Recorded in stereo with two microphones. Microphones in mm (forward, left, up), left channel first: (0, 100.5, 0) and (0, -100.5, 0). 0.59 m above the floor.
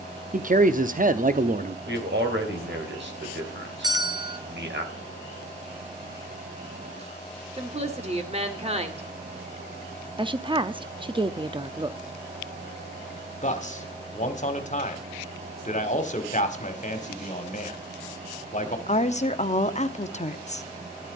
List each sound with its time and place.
0.3 s a man speaking: 40° right (ahead or behind), 0.7 m
1.9 s a man speaking: 65° right (ahead or behind), 3 m
3.8 s a bell: 20° right (ahead or behind), 1.1 m
7.6 s a woman speaking: 30° right (ahead or behind), 2 m
10.2 s a woman speaking: 25° right (ahead or behind), 0.6 m
13.4 s a man speaking: 35° left (ahead or behind), 2.0 m
18.9 s a woman speaking: 35° left (ahead or behind), 0.8 m